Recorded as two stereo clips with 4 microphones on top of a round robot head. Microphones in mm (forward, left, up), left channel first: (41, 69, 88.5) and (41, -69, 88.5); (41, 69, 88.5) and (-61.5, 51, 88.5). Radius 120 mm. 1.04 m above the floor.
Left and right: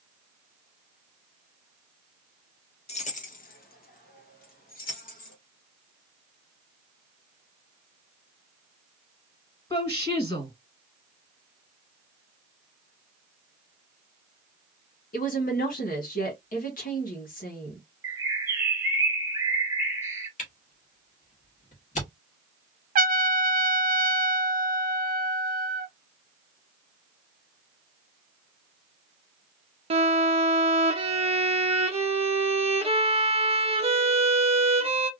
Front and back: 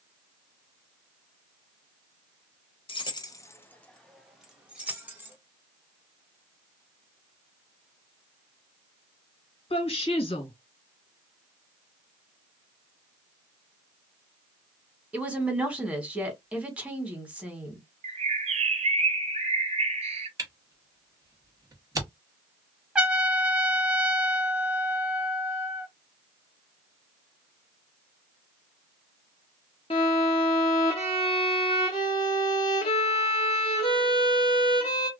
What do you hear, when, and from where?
2.9 s keys jangling: 45° left, 0.8 m; by 5.4 s 120° left, 1.6 m
9.7 s a woman speaking: 30° left, 1.6 m
15.1 s a woman speaking: 110° left, 1.7 m
18.0 s a bird: 160° right, 0.9 m
20.4 s a camera shutter: 130° left, 1.2 m
22.9 s a trumpet: 90° right, 0.7 m
29.9 s a violin: 45° right, 0.5 m